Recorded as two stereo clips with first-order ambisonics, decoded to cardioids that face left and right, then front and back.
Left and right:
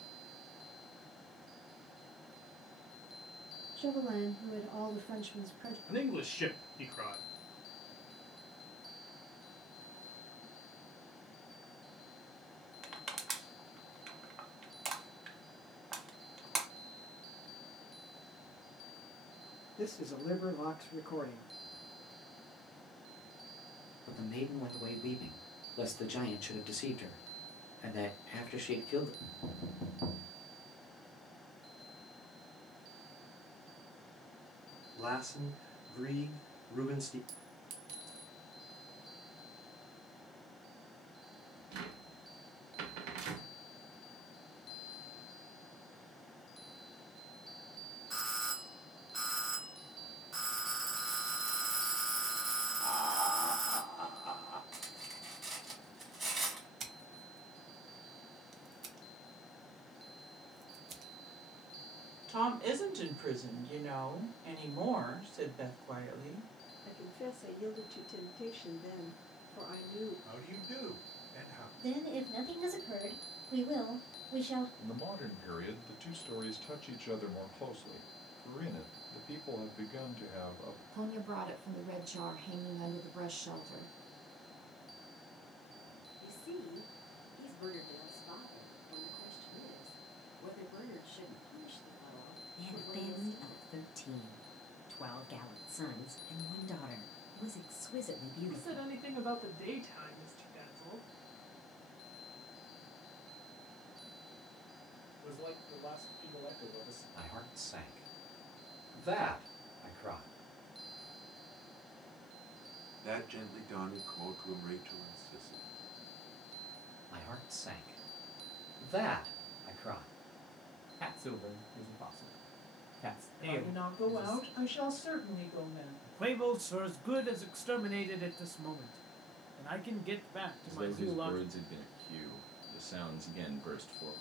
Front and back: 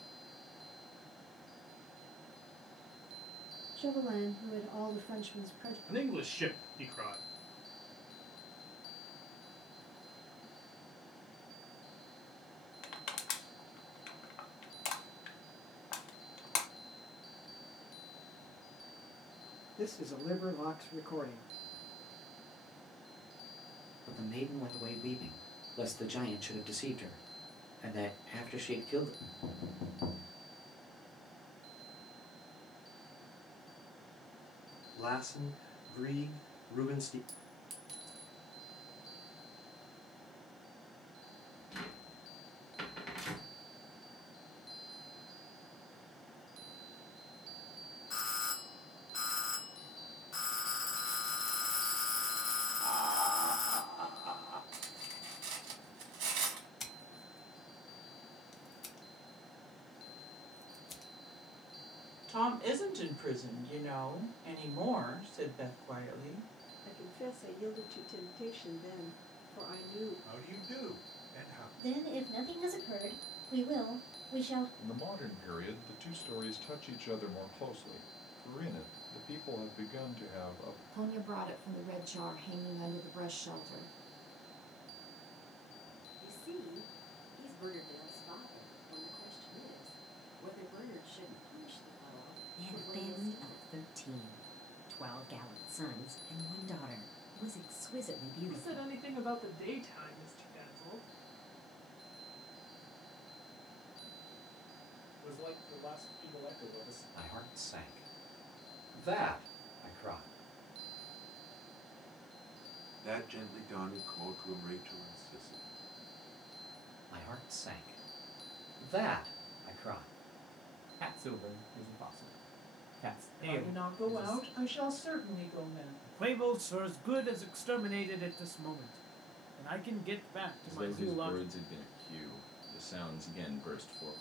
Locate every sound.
3.8 s a woman speaking: 130° right, 0.9 m
5.9 s a man speaking: 110° left, 1.3 m
12.8 s crushing: 20° right, 0.5 m
19.8 s a man speaking: 55° left, 0.8 m
24.1 s a man speaking: 80° left, 1.1 m
29.2 s knocking: 30° left, 1.5 m
35.0 s a man speaking: 20° left, 1.3 m
37.3 s a clink: 120° right, 0.8 m
41.7 s a cupboard door: 95° right, 0.9 m
48.1 s a doorbell: 30° right, 1.0 m
52.8 s laughter: 150° left, 0.8 m
54.7 s cutlery clinking: 170° right, 0.9 m
56.8 s scissors: 55° right, 0.6 m
62.3 s a woman speaking: 130° right, 1.4 m
66.8 s a woman speaking: 45° left, 1.1 m
70.2 s a man speaking: 145° right, 1.2 m
71.8 s a woman speaking: 145° right, 1.2 m
74.8 s a man speaking: 30° left, 0.7 m
80.9 s a woman speaking: 150° right, 1.6 m
86.2 s a woman speaking: 80° left, 1.1 m
92.6 s a woman speaking: 90° left, 0.6 m
98.5 s a woman speaking: 135° right, 1.2 m
105.2 s a man speaking: 55° left, 1.4 m
107.1 s a man speaking: 155° right, 1.3 m
113.0 s a man speaking: 115° right, 0.9 m
117.1 s a man speaking: 170° right, 1.1 m
121.0 s a man speaking: 175° left, 0.9 m
123.4 s a woman speaking: 90° left, 1.4 m
126.0 s a man speaking: 165° right, 0.5 m
130.7 s a man speaking: 65° right, 0.5 m